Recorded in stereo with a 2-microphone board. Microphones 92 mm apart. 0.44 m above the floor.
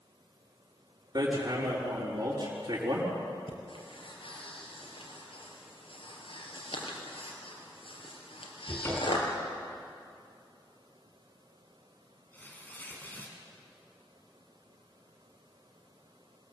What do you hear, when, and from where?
1.1 s hammering: 50° right (ahead or behind), 5.5 m
3.5 s breathing: 85° left, 4 m
8.7 s a cupboard door: 25° left (ahead or behind), 4 m
12.3 s tearing paper: 20° left (ahead or behind), 3.5 m